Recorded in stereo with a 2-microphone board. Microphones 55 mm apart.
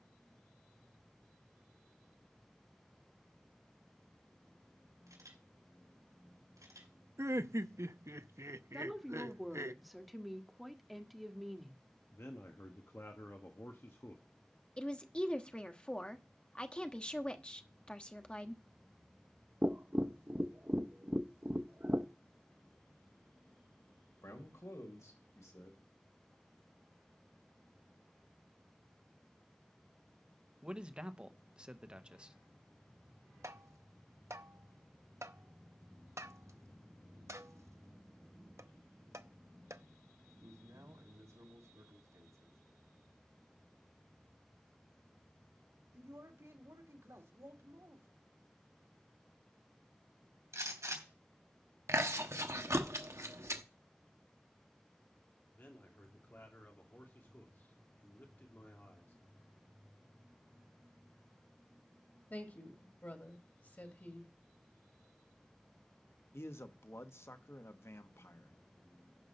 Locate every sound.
5.1 s a camera shutter: 85° right, 5 m
7.2 s laughter: 60° right (ahead or behind), 0.6 m
8.7 s a woman speaking: centre (ahead or behind), 1.4 m
12.1 s a man speaking: 50° left (ahead or behind), 1.1 m
14.8 s a woman speaking: 20° left (ahead or behind), 1.1 m
19.6 s tapping: 35° right (ahead or behind), 0.7 m
24.2 s a man speaking: 70° left (ahead or behind), 3 m
30.6 s a man speaking: 20° right (ahead or behind), 1.0 m
33.4 s tapping: 60° right (ahead or behind), 0.7 m
40.4 s a man speaking: 75° right (ahead or behind), 5.5 m
45.9 s a man speaking: 60° right (ahead or behind), 2.0 m
50.5 s a gunshot: 65° right (ahead or behind), 2.5 m
51.9 s chewing: 60° right (ahead or behind), 1.1 m
55.5 s a man speaking: 40° left (ahead or behind), 2.5 m
62.3 s a woman speaking: 35° left (ahead or behind), 1.8 m
66.3 s a man speaking: 50° left (ahead or behind), 1.0 m